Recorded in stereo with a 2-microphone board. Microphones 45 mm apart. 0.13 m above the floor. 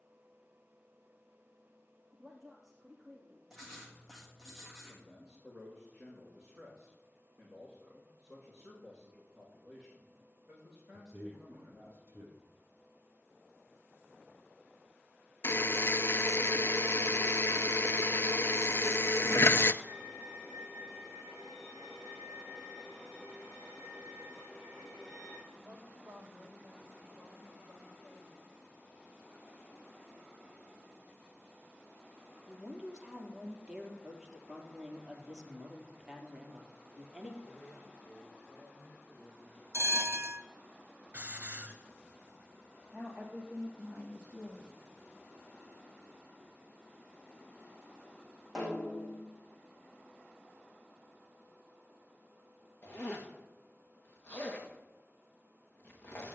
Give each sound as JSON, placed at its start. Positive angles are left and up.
{"t": 2.1, "sound": "a woman speaking", "side_deg": -5, "distance_m": 8.5}
{"t": 3.5, "sound": "writing", "side_deg": 0, "distance_m": 8.0}
{"t": 4.9, "sound": "a man speaking", "side_deg": 0, "distance_m": 9.5}
{"t": 10.9, "sound": "a man speaking", "side_deg": -50, "distance_m": 5.5}
{"t": 15.4, "sound": "a buzzer", "side_deg": 65, "distance_m": 0.7}
{"t": 19.8, "sound": "a violin", "side_deg": 5, "distance_m": 7.5}
{"t": 25.6, "sound": "a woman speaking", "side_deg": -35, "distance_m": 6.0}
{"t": 32.5, "sound": "a woman speaking", "side_deg": -15, "distance_m": 3.5}
{"t": 37.4, "sound": "a man speaking", "side_deg": 45, "distance_m": 9.5}
{"t": 39.7, "sound": "a bell", "side_deg": -75, "distance_m": 1.2}
{"t": 41.1, "sound": "a hiss", "side_deg": -35, "distance_m": 2.5}
{"t": 42.9, "sound": "a woman speaking", "side_deg": 20, "distance_m": 8.0}
{"t": 48.5, "sound": "a snare drum", "side_deg": -5, "distance_m": 7.5}
{"t": 52.8, "sound": "a zipper", "side_deg": 30, "distance_m": 4.5}